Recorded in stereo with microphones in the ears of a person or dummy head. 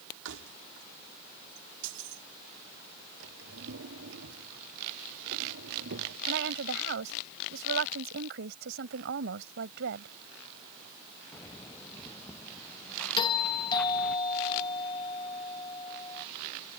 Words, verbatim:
When I entered the house, this reluctance increased to something almost like dread.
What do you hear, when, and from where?
0.2 s keys jangling: 75° right (ahead or behind)
3.2 s a drawer: 65° right (ahead or behind)
6.3 s a woman speaking: 65° right (ahead or behind)
11.3 s footsteps: 15° left (ahead or behind); by 14.2 s 10° left (ahead or behind)
13.2 s a doorbell: 25° left (ahead or behind)